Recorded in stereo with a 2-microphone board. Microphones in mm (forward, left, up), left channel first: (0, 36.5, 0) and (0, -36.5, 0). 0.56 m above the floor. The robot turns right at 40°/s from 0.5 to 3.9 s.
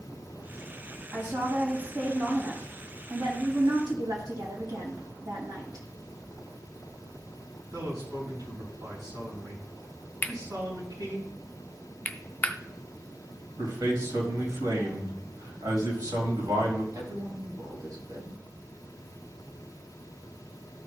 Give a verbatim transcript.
I saw that I had stayed long enough, and that we were not to be left together again that night. Philip spoken to replied sullenly, "Miss Solomon Key?" Her face suddenly flamed, as if some divine... Everyone involved is good.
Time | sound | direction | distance
1.1 | a woman speaking | 170° left | 3.5 m
7.7 | a man speaking | 75° right (ahead or behind) | 4.5 m
10.2 | cutlery clinking | 25° left (ahead or behind) | 0.6 m
13.6 | a man speaking | 65° right (ahead or behind) | 3.5 m
16.9 | a woman speaking | 60° right (ahead or behind) | 3 m